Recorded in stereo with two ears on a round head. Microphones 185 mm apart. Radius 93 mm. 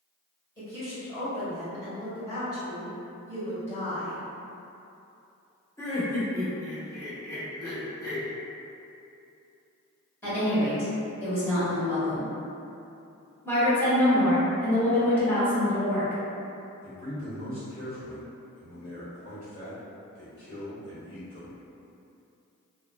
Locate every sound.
0.6 s a woman speaking: 15° left (ahead or behind), 1.7 m
5.8 s laughter: 15° left (ahead or behind), 0.8 m
10.2 s a woman speaking: 10° left (ahead or behind), 1.7 m
13.4 s a woman speaking: 10° left (ahead or behind), 0.8 m
16.8 s a man speaking: 30° left (ahead or behind), 1.5 m